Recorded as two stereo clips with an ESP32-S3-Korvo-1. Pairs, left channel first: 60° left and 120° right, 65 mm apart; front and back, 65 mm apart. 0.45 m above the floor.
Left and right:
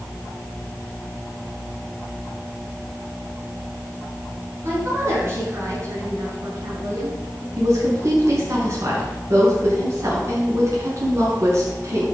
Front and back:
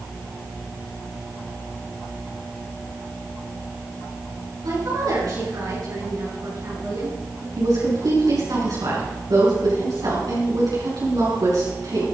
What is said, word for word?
My father, she cried, turning up what had William. He was completely satisfied, both with himself and with Captain Lockwood's tale.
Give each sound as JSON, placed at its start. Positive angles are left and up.
{"t": 4.6, "sound": "a woman speaking", "azimuth_deg": -170, "distance_m": 5.5}
{"t": 7.6, "sound": "a woman speaking", "azimuth_deg": -160, "distance_m": 6.0}